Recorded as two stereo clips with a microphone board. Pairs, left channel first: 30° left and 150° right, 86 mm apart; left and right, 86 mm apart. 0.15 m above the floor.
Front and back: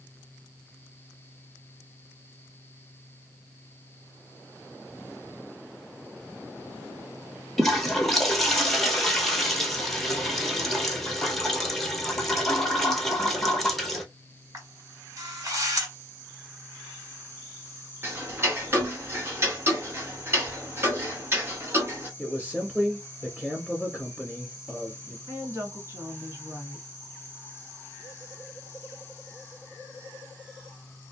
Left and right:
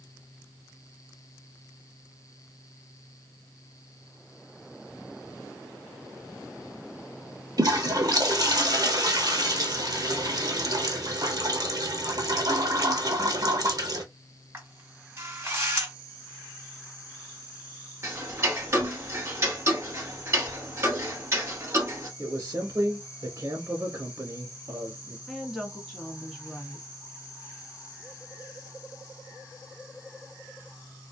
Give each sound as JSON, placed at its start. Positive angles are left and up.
{"t": 7.6, "sound": "a toilet flushing", "azimuth_deg": -55, "distance_m": 0.8}
{"t": 14.5, "sound": "a camera shutter", "azimuth_deg": -135, "distance_m": 2.0}
{"t": 18.0, "sound": "ticking", "azimuth_deg": -110, "distance_m": 1.2}
{"t": 22.2, "sound": "a man speaking", "azimuth_deg": -85, "distance_m": 1.4}
{"t": 25.3, "sound": "a woman speaking", "azimuth_deg": -175, "distance_m": 1.3}